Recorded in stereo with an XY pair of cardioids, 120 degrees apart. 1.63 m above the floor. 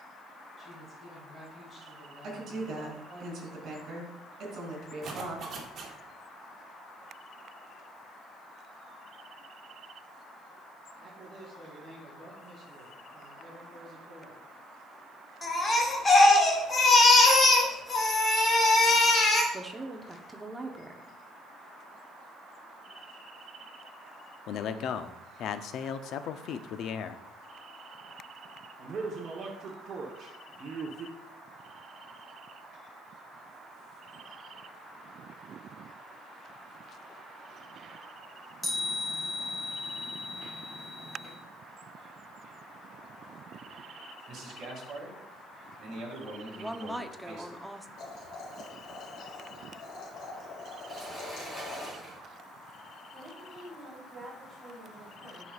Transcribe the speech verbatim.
She was given refuge to the Lord. I could do that, answered the banker. It's only three o'clock. After this, they began to go mystery and give a present prayer. Fisher went back to the library. When they let go, it had sailed several feet through the air. And here's an electric torch. Do you feel... Missus Gaspard and the other woman... One light go on. Ask...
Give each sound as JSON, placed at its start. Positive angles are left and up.
{"t": 0.6, "sound": "a woman speaking", "azimuth_deg": 25, "distance_m": 3.5}
{"t": 2.2, "sound": "a woman speaking", "azimuth_deg": -50, "distance_m": 4.0}
{"t": 5.0, "sound": "a zipper", "azimuth_deg": -45, "distance_m": 1.5}
{"t": 11.0, "sound": "a man speaking", "azimuth_deg": -15, "distance_m": 4.0}
{"t": 15.4, "sound": "a baby crying", "azimuth_deg": 25, "distance_m": 1.8}
{"t": 19.5, "sound": "a woman speaking", "azimuth_deg": -20, "distance_m": 0.8}
{"t": 24.5, "sound": "a man speaking", "azimuth_deg": 65, "distance_m": 0.5}
{"t": 28.8, "sound": "a man speaking", "azimuth_deg": -45, "distance_m": 1.1}
{"t": 38.6, "sound": "a chime", "azimuth_deg": 5, "distance_m": 3.0}
{"t": 44.3, "sound": "a man speaking", "azimuth_deg": -50, "distance_m": 2.5}
{"t": 46.6, "sound": "a woman speaking", "azimuth_deg": 0, "distance_m": 0.6}
{"t": 48.0, "sound": "boiling", "azimuth_deg": 65, "distance_m": 3.0}
{"t": 50.9, "sound": "a sliding door", "azimuth_deg": 5, "distance_m": 3.5}
{"t": 53.1, "sound": "a woman speaking", "azimuth_deg": -25, "distance_m": 3.5}